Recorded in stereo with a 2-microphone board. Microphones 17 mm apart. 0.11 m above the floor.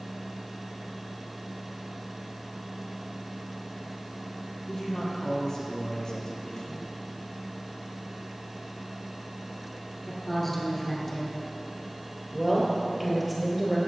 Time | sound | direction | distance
4.7 | a man speaking | 35° left (ahead or behind) | 3 m
10.1 | a woman speaking | 15° left (ahead or behind) | 2.5 m
12.3 | a woman speaking | centre (ahead or behind) | 2.5 m